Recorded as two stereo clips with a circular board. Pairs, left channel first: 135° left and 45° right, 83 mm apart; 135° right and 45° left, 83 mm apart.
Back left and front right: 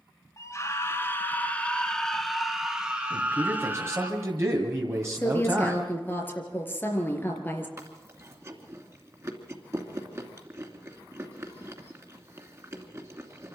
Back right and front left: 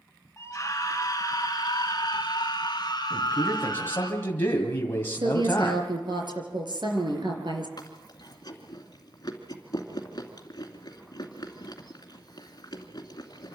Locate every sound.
0.4 s a scream: 170° left, 2.5 m; by 4.1 s 100° right, 3.5 m
3.1 s a man speaking: 85° right, 2.0 m
5.1 s a woman speaking: 70° left, 4 m
7.8 s chewing: 100° right, 2.5 m